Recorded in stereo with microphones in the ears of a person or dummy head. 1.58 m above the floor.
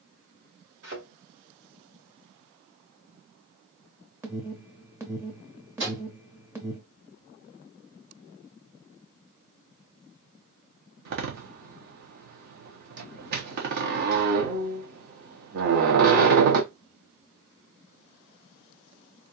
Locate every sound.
0.8 s a thud: 65° right (ahead or behind), 2.5 m
4.2 s an alarm: 25° right (ahead or behind), 0.7 m
5.8 s a microwave: 60° right (ahead or behind), 2.5 m
11.1 s a door slam: 60° right (ahead or behind), 0.9 m